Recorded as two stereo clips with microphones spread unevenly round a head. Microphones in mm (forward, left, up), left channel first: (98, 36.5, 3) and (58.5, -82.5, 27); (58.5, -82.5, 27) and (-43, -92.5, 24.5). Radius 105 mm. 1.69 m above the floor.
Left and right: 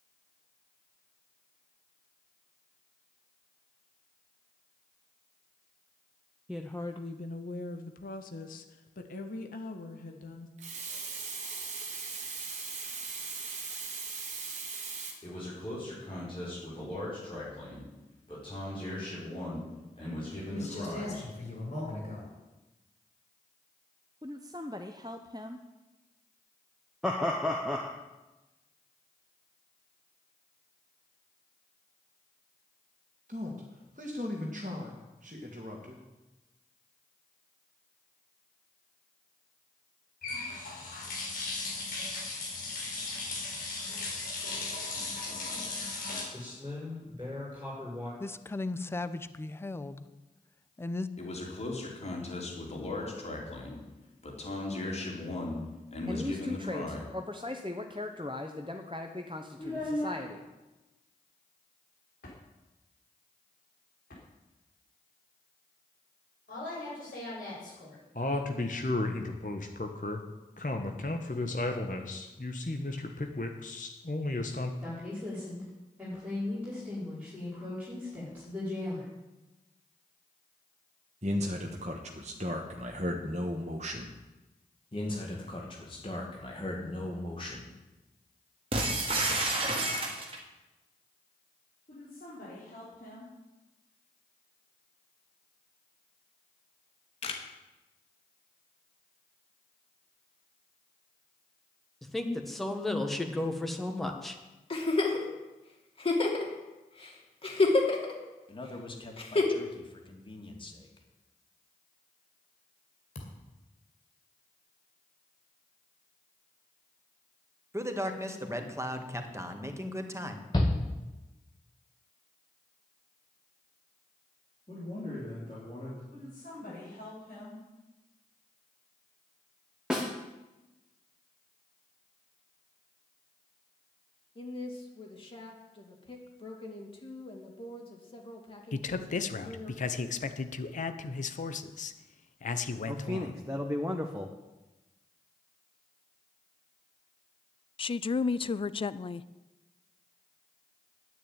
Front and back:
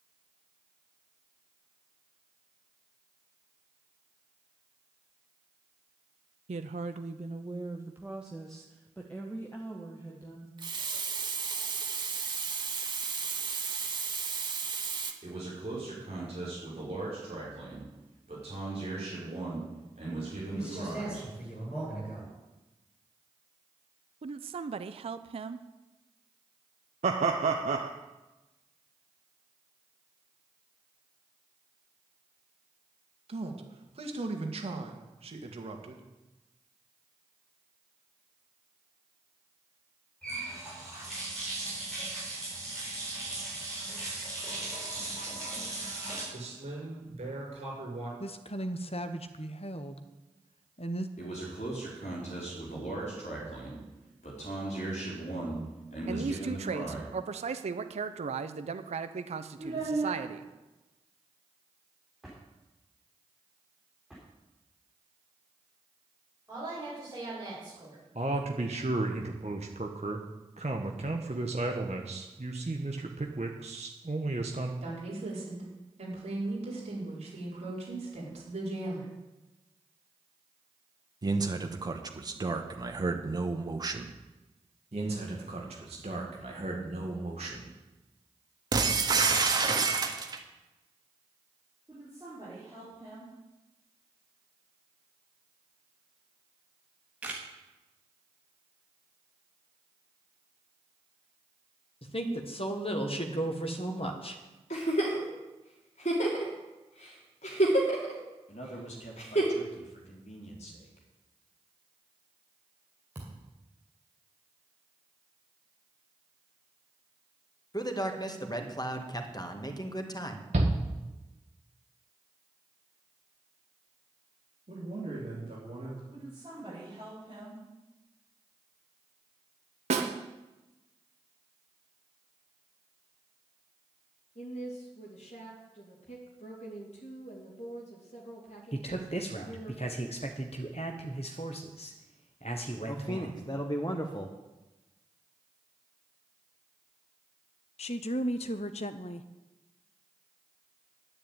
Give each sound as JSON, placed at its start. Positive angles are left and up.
{"t": 6.5, "sound": "a woman speaking", "azimuth_deg": 170, "distance_m": 0.6}
{"t": 10.6, "sound": "a running tap", "azimuth_deg": -140, "distance_m": 1.6}
{"t": 15.2, "sound": "a man speaking", "azimuth_deg": 140, "distance_m": 5.5}
{"t": 20.5, "sound": "a man speaking", "azimuth_deg": 50, "distance_m": 7.0}
{"t": 24.2, "sound": "a woman speaking", "azimuth_deg": -170, "distance_m": 0.6}
{"t": 27.0, "sound": "laughter", "azimuth_deg": 170, "distance_m": 0.7}
{"t": 33.3, "sound": "a man speaking", "azimuth_deg": -160, "distance_m": 2.0}
{"t": 40.2, "sound": "a running tap", "azimuth_deg": 90, "distance_m": 4.5}
{"t": 46.3, "sound": "a man speaking", "azimuth_deg": 180, "distance_m": 7.0}
{"t": 48.2, "sound": "a woman speaking", "azimuth_deg": -5, "distance_m": 0.9}
{"t": 51.2, "sound": "a man speaking", "azimuth_deg": 40, "distance_m": 4.0}
{"t": 56.1, "sound": "a man speaking", "azimuth_deg": -175, "distance_m": 0.9}
{"t": 59.6, "sound": "a child speaking", "azimuth_deg": 145, "distance_m": 2.0}
{"t": 62.2, "sound": "a drawer", "azimuth_deg": 95, "distance_m": 3.0}
{"t": 66.5, "sound": "a woman speaking", "azimuth_deg": 110, "distance_m": 8.0}
{"t": 68.2, "sound": "a man speaking", "azimuth_deg": 130, "distance_m": 1.2}
{"t": 74.8, "sound": "a woman speaking", "azimuth_deg": 170, "distance_m": 5.0}
{"t": 81.2, "sound": "a man speaking", "azimuth_deg": -130, "distance_m": 1.1}
{"t": 84.9, "sound": "a man speaking", "azimuth_deg": 135, "distance_m": 2.0}
{"t": 88.7, "sound": "breaking glass", "azimuth_deg": -135, "distance_m": 1.5}
{"t": 91.9, "sound": "a woman speaking", "azimuth_deg": 110, "distance_m": 4.0}
{"t": 97.2, "sound": "a camera shutter", "azimuth_deg": 110, "distance_m": 1.1}
{"t": 102.0, "sound": "a woman speaking", "azimuth_deg": -15, "distance_m": 1.7}
{"t": 104.7, "sound": "a giggle", "azimuth_deg": 30, "distance_m": 3.0}
{"t": 108.5, "sound": "a man speaking", "azimuth_deg": 25, "distance_m": 3.0}
{"t": 113.2, "sound": "a thud", "azimuth_deg": 105, "distance_m": 2.0}
{"t": 117.7, "sound": "a man speaking", "azimuth_deg": -45, "distance_m": 2.0}
{"t": 120.5, "sound": "a shout", "azimuth_deg": 145, "distance_m": 1.7}
{"t": 124.7, "sound": "a man speaking", "azimuth_deg": 140, "distance_m": 3.0}
{"t": 126.1, "sound": "a woman speaking", "azimuth_deg": 115, "distance_m": 7.5}
{"t": 129.9, "sound": "a snare drum", "azimuth_deg": 165, "distance_m": 1.2}
{"t": 134.3, "sound": "a woman speaking", "azimuth_deg": 25, "distance_m": 3.0}
{"t": 138.7, "sound": "a man speaking", "azimuth_deg": 60, "distance_m": 1.1}
{"t": 142.9, "sound": "a man speaking", "azimuth_deg": -40, "distance_m": 1.3}
{"t": 147.8, "sound": "a woman speaking", "azimuth_deg": 20, "distance_m": 0.6}